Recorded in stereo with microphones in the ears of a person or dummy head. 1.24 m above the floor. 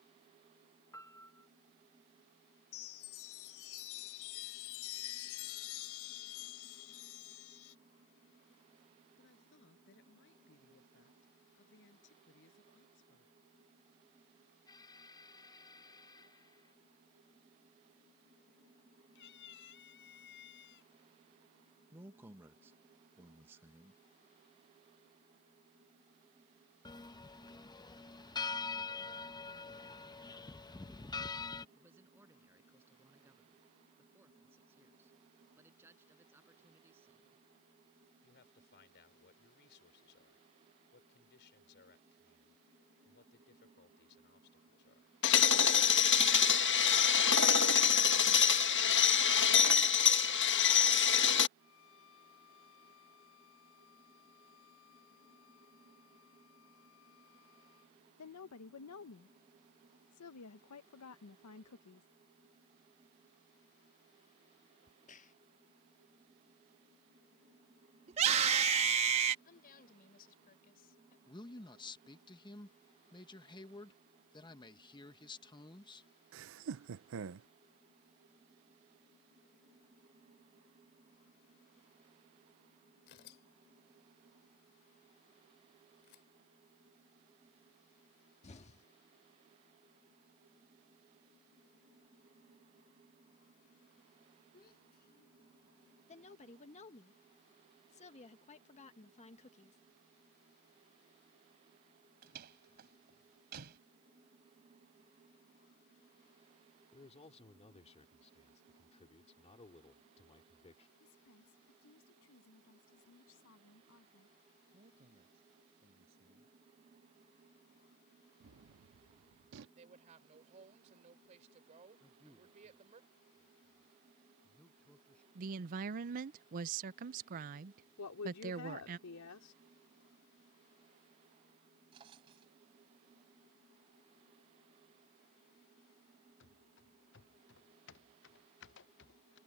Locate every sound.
0.9 s a piano: 15° left (ahead or behind)
2.7 s a chime: 70° left (ahead or behind)
9.2 s a woman speaking: 60° left (ahead or behind)
14.7 s an alarm: 15° left (ahead or behind)
19.1 s a cat meowing: 60° left (ahead or behind)
21.9 s a man speaking: 15° right (ahead or behind)
26.9 s a bell: 15° left (ahead or behind)
31.8 s a man speaking: 15° right (ahead or behind)
38.2 s a man speaking: 55° left (ahead or behind)
45.2 s hammering: 60° left (ahead or behind)
51.6 s a violin: 65° left (ahead or behind)
58.2 s a woman speaking: 90° left
64.8 s a crack: 35° left (ahead or behind)
68.1 s a scream: 40° right (ahead or behind)
69.5 s a woman speaking: 40° left (ahead or behind)
71.3 s a man speaking: 20° left (ahead or behind)
76.3 s laughter: 75° right (ahead or behind)
83.1 s tearing paper: 50° left (ahead or behind)
88.4 s an explosion: 30° left (ahead or behind)
94.5 s a child speaking: 45° left (ahead or behind)
96.1 s a woman speaking: 30° left (ahead or behind)
102.2 s a door slam: 55° right (ahead or behind)
106.9 s a man speaking: 30° left (ahead or behind)
111.0 s a woman speaking: 70° left (ahead or behind)
114.7 s a man speaking: 35° right (ahead or behind)
118.4 s a gunshot: 65° right (ahead or behind)
119.8 s a woman speaking: 40° right (ahead or behind)
122.0 s a man speaking: centre (ahead or behind)
125.3 s a woman speaking: 50° right (ahead or behind)
128.0 s a woman speaking: 85° left
131.9 s a drawer: 35° right (ahead or behind)
136.4 s running footsteps: 65° left (ahead or behind); by 139.4 s 60° left (ahead or behind)